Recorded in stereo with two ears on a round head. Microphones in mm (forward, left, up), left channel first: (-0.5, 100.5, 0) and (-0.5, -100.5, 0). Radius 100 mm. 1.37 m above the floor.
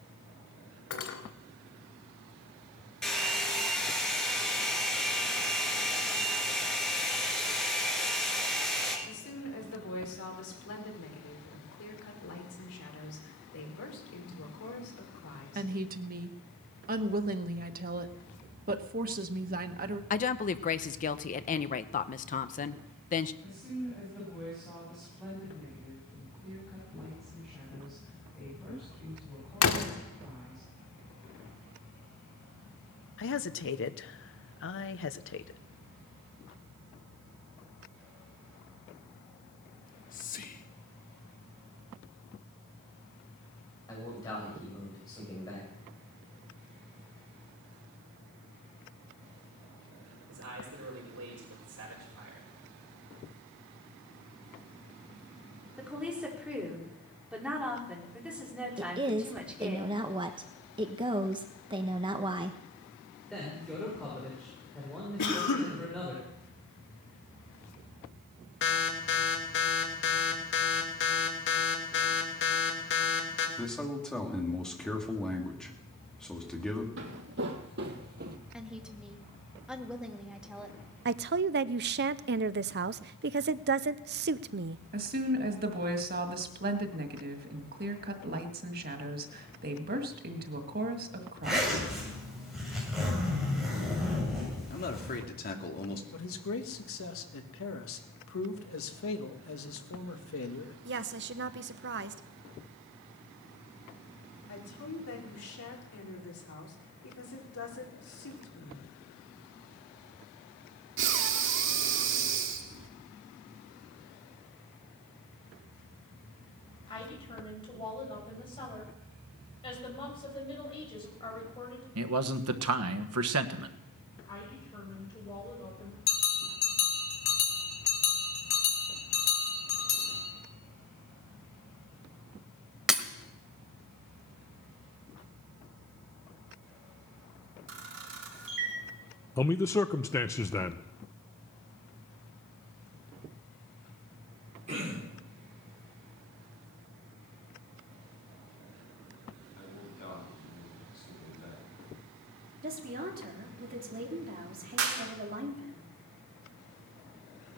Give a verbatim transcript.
As soon as the boys saw the splendid negative of clear-cut lights and shadows, they burst into a chorus of cries. And he to me, unwillingly I tell it, but forces me thine utter... I don't believe Grace is guilty, at any rate, thought Miss Thompson. Then she... As soon as the boys saw the splendid negative of clear-cut lights and shadows, they burst into a chorus of cries. I hesitated. I hesitated. See. I won't doubt that he moved something back. His eyes literally blazed with savage fire. The police approve, but not often, for this is no time it for is, too much they know not what. It goes, they know not why. Then Fyodor Pavlovich had one misfortune for another. This I will tell in most careful language, so as to give it. And he to me, unwillingly I tell it. I tell you that you shan't enter this house because it doesn't suit me. As soon as the boys saw the splendid negative in clear-cut lights and shadows, they burst into a chorus of cries. I'm not afraid to tackle almost... But his great success at Paris proved as fatal as his former failure. Yes, I should not be surprised. I tell you that you shan't enter this house because it doesn't suit me. I determined to wall it up in the cellar, as the monks of the Middle Ages are recorded. It wasn't the time for sentiment. I determined to wall it up in... Tell me the circumstances, then. Just beyond her, with its laden boughs hanging over the line fan.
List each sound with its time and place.
0.9 s cutlery clinking: 65° left (ahead or behind), 3 m
3.0 s a hair dryer: centre (ahead or behind), 3 m
9.1 s a woman speaking: 65° left (ahead or behind), 5 m
15.6 s a woman speaking: 40° right (ahead or behind), 1.2 m
20.1 s a woman speaking: 35° left (ahead or behind), 0.7 m
23.4 s a woman speaking: centre (ahead or behind), 9.5 m
29.6 s a door slam: 70° left (ahead or behind), 2 m
33.2 s a woman speaking: 55° left (ahead or behind), 0.8 m
39.7 s whispering: 35° left (ahead or behind), 1.4 m
43.9 s a man speaking: 15° left (ahead or behind), 8 m
50.3 s a man speaking: 65° right (ahead or behind), 4.5 m
55.8 s a woman speaking: 5° right (ahead or behind), 4.5 m
58.8 s a woman speaking: 20° right (ahead or behind), 1.0 m
63.3 s a man speaking: 5° left (ahead or behind), 6.5 m
65.2 s a cough: 85° left, 4 m
68.6 s an alarm: 50° left (ahead or behind), 2.5 m
73.6 s a man speaking: 5° left (ahead or behind), 3 m
77.0 s footsteps: 55° right (ahead or behind), 2.5 m; by 78.4 s 40° right (ahead or behind), 1.8 m
78.5 s a woman speaking: 5° right (ahead or behind), 2 m
81.0 s a woman speaking: 45° right (ahead or behind), 0.6 m
84.9 s a woman speaking: 45° right (ahead or behind), 1.9 m
91.4 s a zipper: centre (ahead or behind), 9 m
94.7 s a man speaking: 40° left (ahead or behind), 2.5 m
96.1 s a man speaking: 60° left (ahead or behind), 1.9 m
100.8 s a woman speaking: 50° right (ahead or behind), 1.0 m
104.5 s a woman speaking: 65° left (ahead or behind), 4.5 m
111.0 s breathing: 55° right (ahead or behind), 1.5 m
116.9 s a woman speaking: 25° left (ahead or behind), 6.5 m
122.0 s a man speaking: 70° right (ahead or behind), 1.3 m
124.2 s a woman speaking: 20° left (ahead or behind), 5.5 m
126.1 s a bell: 60° left (ahead or behind), 4.5 m
132.9 s breaking glass: centre (ahead or behind), 1.5 m
137.7 s a camera shutter: 55° right (ahead or behind), 3.5 m
139.4 s a man speaking: 10° left (ahead or behind), 0.6 m
144.7 s throat clearing: 30° right (ahead or behind), 5 m
149.6 s a man speaking: 40° left (ahead or behind), 8 m
152.6 s a woman speaking: 40° right (ahead or behind), 3.5 m
154.8 s a clap: 65° right (ahead or behind), 4 m